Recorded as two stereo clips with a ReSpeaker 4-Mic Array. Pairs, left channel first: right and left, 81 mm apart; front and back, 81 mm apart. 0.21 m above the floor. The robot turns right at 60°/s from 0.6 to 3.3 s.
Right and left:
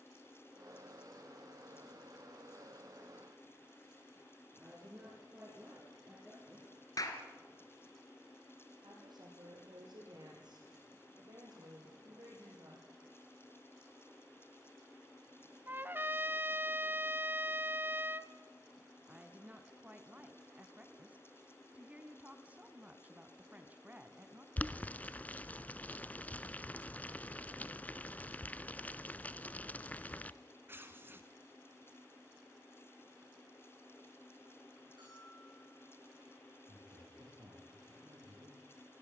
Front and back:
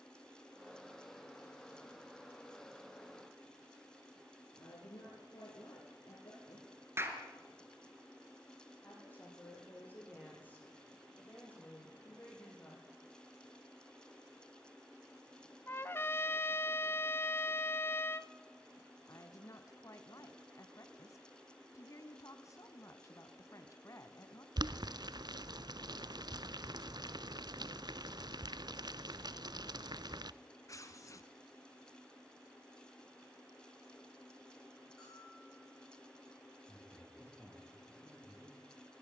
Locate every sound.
4.6 s a woman speaking: 25° left, 6 m
7.0 s a clap: 125° right, 2.5 m
8.8 s a woman speaking: 70° left, 8 m
15.7 s a trumpet: 40° left, 0.7 m
19.1 s a woman speaking: 25° left, 1.5 m
24.6 s boiling: 160° right, 0.5 m
30.7 s tearing paper: 35° left, 1.5 m
35.0 s a bell: 80° left, 9.5 m
36.7 s a man speaking: 95° left, 7 m